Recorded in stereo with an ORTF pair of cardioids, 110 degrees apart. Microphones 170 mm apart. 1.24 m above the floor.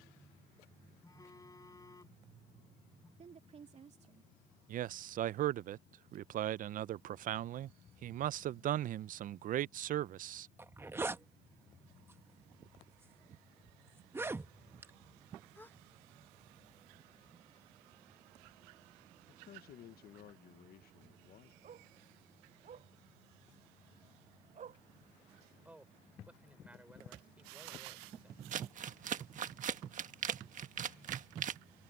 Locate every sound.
1.0 s a phone buzzing: 20° left
3.2 s a woman speaking: 40° right
4.7 s a man speaking: 50° right
10.6 s a zipper: 15° right
15.6 s a gasp: 10° left
19.3 s a man speaking: 60° left
21.6 s a dog barking: 45° right
25.6 s a man speaking: 5° right
28.5 s crumpling: 45° right